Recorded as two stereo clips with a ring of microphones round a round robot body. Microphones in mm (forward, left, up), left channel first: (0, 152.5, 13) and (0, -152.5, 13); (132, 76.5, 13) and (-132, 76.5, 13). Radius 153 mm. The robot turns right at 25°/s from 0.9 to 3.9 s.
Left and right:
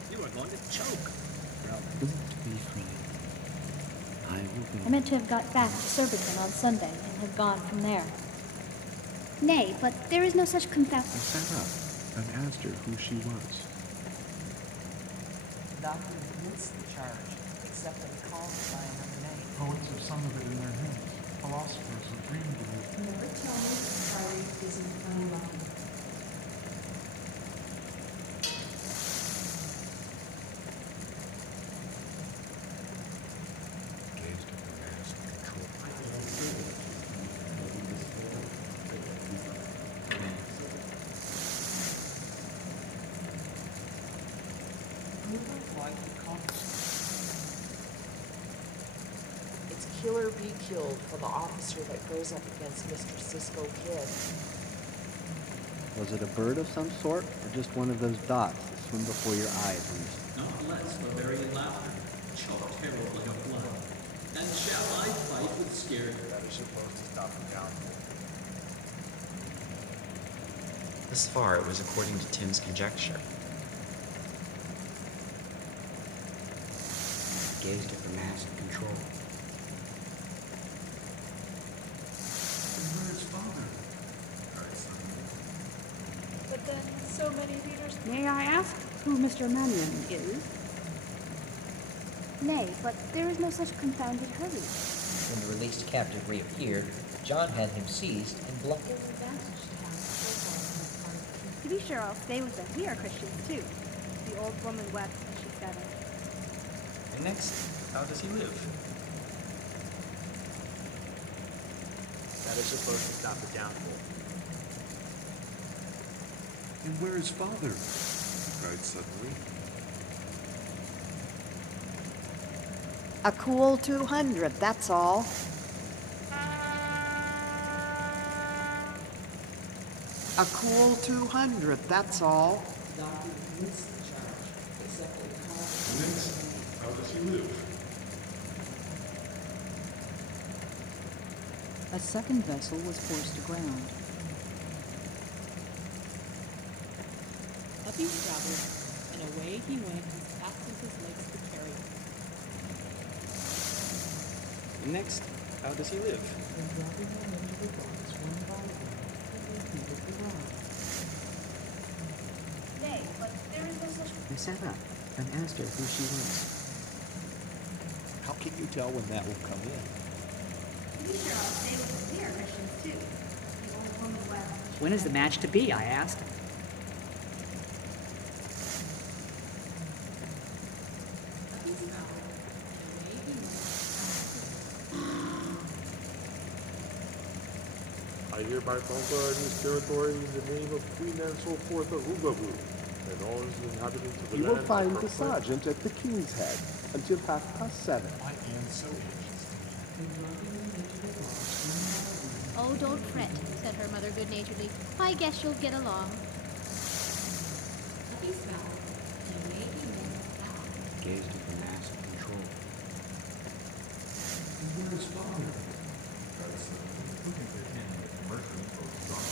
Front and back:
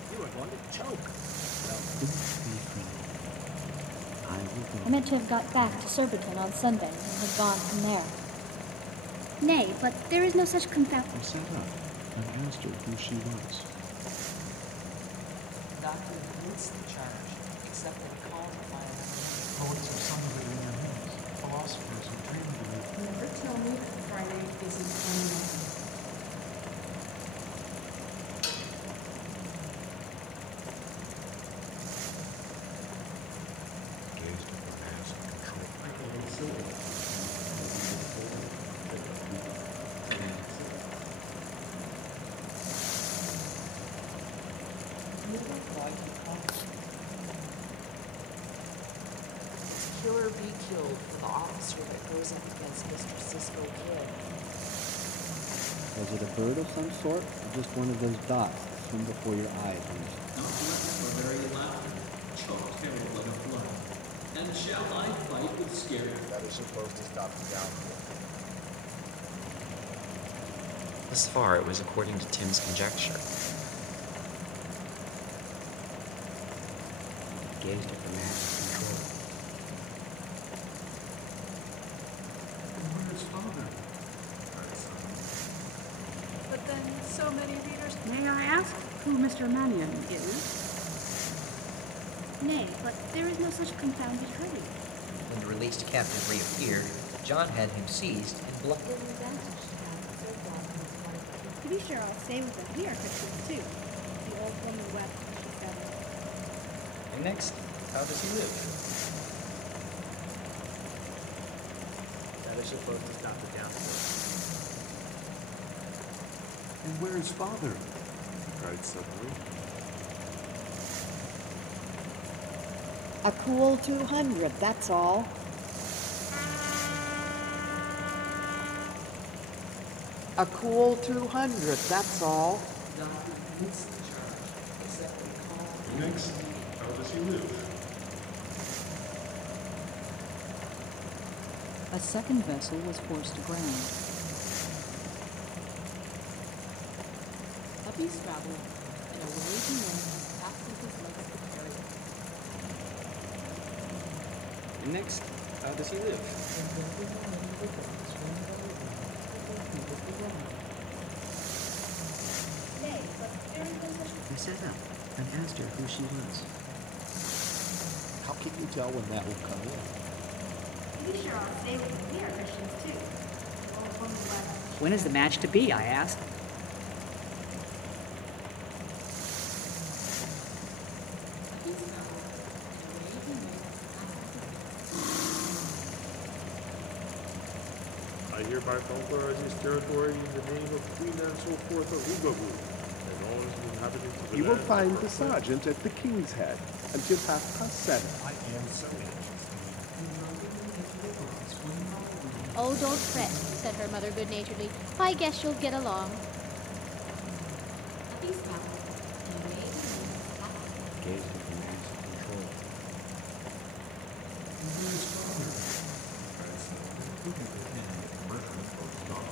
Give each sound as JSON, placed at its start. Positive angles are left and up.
{"t": 0.1, "sound": "a man speaking", "azimuth_deg": -105, "distance_m": 1.3}
{"t": 2.0, "sound": "a man speaking", "azimuth_deg": -160, "distance_m": 0.7}
{"t": 4.8, "sound": "a woman speaking", "azimuth_deg": 135, "distance_m": 1.1}
{"t": 9.4, "sound": "a woman speaking", "azimuth_deg": 145, "distance_m": 1.0}
{"t": 11.1, "sound": "a man speaking", "azimuth_deg": -165, "distance_m": 0.7}
{"t": 15.7, "sound": "a woman speaking", "azimuth_deg": -5, "distance_m": 3.0}
{"t": 19.6, "sound": "a man speaking", "azimuth_deg": -5, "distance_m": 3.0}
{"t": 23.0, "sound": "a woman speaking", "azimuth_deg": 50, "distance_m": 8.5}
{"t": 28.4, "sound": "dishes clattering", "azimuth_deg": 20, "distance_m": 4.0}
{"t": 34.0, "sound": "a man speaking", "azimuth_deg": 35, "distance_m": 1.9}
{"t": 35.8, "sound": "a man speaking", "azimuth_deg": 45, "distance_m": 7.5}
{"t": 40.1, "sound": "a snare drum", "azimuth_deg": 105, "distance_m": 5.0}
{"t": 45.1, "sound": "a woman speaking", "azimuth_deg": 60, "distance_m": 3.5}
{"t": 46.5, "sound": "writing", "azimuth_deg": 35, "distance_m": 1.0}
{"t": 49.7, "sound": "a woman speaking", "azimuth_deg": 0, "distance_m": 2.0}
{"t": 56.0, "sound": "a man speaking", "azimuth_deg": 175, "distance_m": 0.7}
{"t": 60.4, "sound": "a man speaking", "azimuth_deg": -40, "distance_m": 9.5}
{"t": 66.3, "sound": "a man speaking", "azimuth_deg": 105, "distance_m": 3.0}
{"t": 71.1, "sound": "a man speaking", "azimuth_deg": 40, "distance_m": 1.7}
{"t": 77.5, "sound": "a man speaking", "azimuth_deg": -40, "distance_m": 2.0}
{"t": 82.8, "sound": "a man speaking", "azimuth_deg": -40, "distance_m": 5.5}
{"t": 86.5, "sound": "a woman speaking", "azimuth_deg": 20, "distance_m": 1.8}
{"t": 88.0, "sound": "a woman speaking", "azimuth_deg": 155, "distance_m": 0.9}
{"t": 92.4, "sound": "a woman speaking", "azimuth_deg": -165, "distance_m": 1.0}
{"t": 95.3, "sound": "a man speaking", "azimuth_deg": 20, "distance_m": 2.0}
{"t": 98.8, "sound": "a woman speaking", "azimuth_deg": 125, "distance_m": 2.0}
{"t": 101.6, "sound": "a woman speaking", "azimuth_deg": 170, "distance_m": 0.9}
{"t": 107.1, "sound": "a man speaking", "azimuth_deg": 50, "distance_m": 2.5}
{"t": 112.5, "sound": "a man speaking", "azimuth_deg": -135, "distance_m": 1.4}
{"t": 116.8, "sound": "a man speaking", "azimuth_deg": -70, "distance_m": 1.4}
{"t": 123.2, "sound": "a woman speaking", "azimuth_deg": 180, "distance_m": 0.7}
{"t": 126.3, "sound": "a trumpet", "azimuth_deg": -55, "distance_m": 3.5}
{"t": 130.4, "sound": "a woman speaking", "azimuth_deg": -95, "distance_m": 0.9}
{"t": 132.9, "sound": "a woman speaking", "azimuth_deg": 15, "distance_m": 9.0}
{"t": 135.8, "sound": "a man speaking", "azimuth_deg": 35, "distance_m": 9.0}
{"t": 141.9, "sound": "a woman speaking", "azimuth_deg": 40, "distance_m": 0.7}
{"t": 147.8, "sound": "a woman speaking", "azimuth_deg": -55, "distance_m": 1.4}
{"t": 154.8, "sound": "a man speaking", "azimuth_deg": 145, "distance_m": 1.5}
{"t": 156.6, "sound": "a woman speaking", "azimuth_deg": 130, "distance_m": 2.5}
{"t": 162.8, "sound": "a woman speaking", "azimuth_deg": -70, "distance_m": 3.0}
{"t": 164.3, "sound": "a man speaking", "azimuth_deg": 165, "distance_m": 0.9}
{"t": 168.2, "sound": "a man speaking", "azimuth_deg": 135, "distance_m": 0.9}
{"t": 171.0, "sound": "a woman speaking", "azimuth_deg": 30, "distance_m": 6.0}
{"t": 174.8, "sound": "a man speaking", "azimuth_deg": 40, "distance_m": 1.1}
{"t": 181.5, "sound": "a woman speaking", "azimuth_deg": -40, "distance_m": 7.5}
{"t": 184.9, "sound": "cutlery clinking", "azimuth_deg": 0, "distance_m": 8.5}
{"t": 188.3, "sound": "a man speaking", "azimuth_deg": -20, "distance_m": 1.6}
{"t": 194.3, "sound": "a man speaking", "azimuth_deg": 25, "distance_m": 0.7}
{"t": 198.2, "sound": "a man speaking", "azimuth_deg": 85, "distance_m": 4.0}
{"t": 200.0, "sound": "a woman speaking", "azimuth_deg": -15, "distance_m": 6.5}
{"t": 202.6, "sound": "a woman speaking", "azimuth_deg": 90, "distance_m": 0.9}
{"t": 208.1, "sound": "a woman speaking", "azimuth_deg": -25, "distance_m": 7.5}
{"t": 210.9, "sound": "a man speaking", "azimuth_deg": -60, "distance_m": 1.4}
{"t": 214.6, "sound": "a man speaking", "azimuth_deg": -15, "distance_m": 8.0}
{"t": 217.2, "sound": "a man speaking", "azimuth_deg": 100, "distance_m": 5.0}